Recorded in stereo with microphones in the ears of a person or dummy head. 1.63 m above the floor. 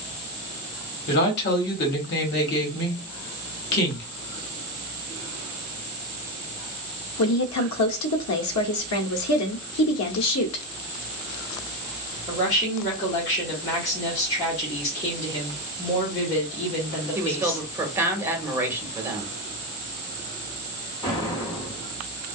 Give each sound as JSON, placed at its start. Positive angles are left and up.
{"t": 1.1, "sound": "a woman speaking", "side_deg": 45, "distance_m": 1.3}
{"t": 7.2, "sound": "a woman speaking", "side_deg": 75, "distance_m": 0.7}
{"t": 12.3, "sound": "a woman speaking", "side_deg": 20, "distance_m": 1.4}
{"t": 17.1, "sound": "a woman speaking", "side_deg": -15, "distance_m": 1.1}
{"t": 21.0, "sound": "an explosion", "side_deg": 20, "distance_m": 1.6}